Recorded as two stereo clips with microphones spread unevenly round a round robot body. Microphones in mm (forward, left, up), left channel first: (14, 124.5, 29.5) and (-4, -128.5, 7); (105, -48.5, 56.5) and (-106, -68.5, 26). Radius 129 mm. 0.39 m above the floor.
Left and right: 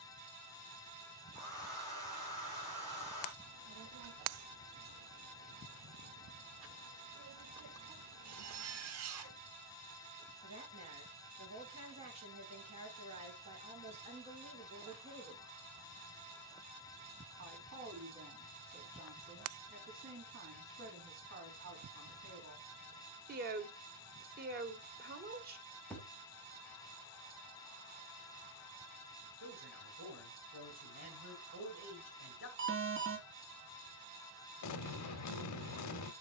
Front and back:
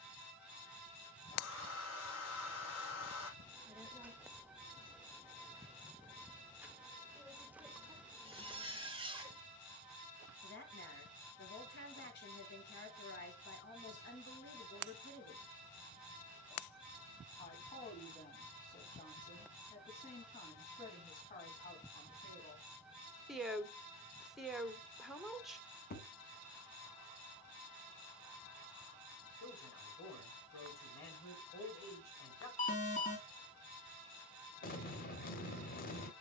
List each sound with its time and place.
1.3 s a hair dryer: 10° left, 6 m
3.4 s a child speaking: 100° right, 1.0 m
8.2 s a zipper: 110° right, 1.6 m
10.4 s a woman speaking: 30° right, 5 m
17.4 s a woman speaking: 50° right, 4 m
23.3 s a woman speaking: 95° right, 1.5 m
25.9 s an explosion: straight ahead, 1.6 m
29.4 s a man speaking: 45° left, 4.5 m
32.6 s an alarm: 50° right, 4 m
34.6 s an explosion: 60° left, 0.7 m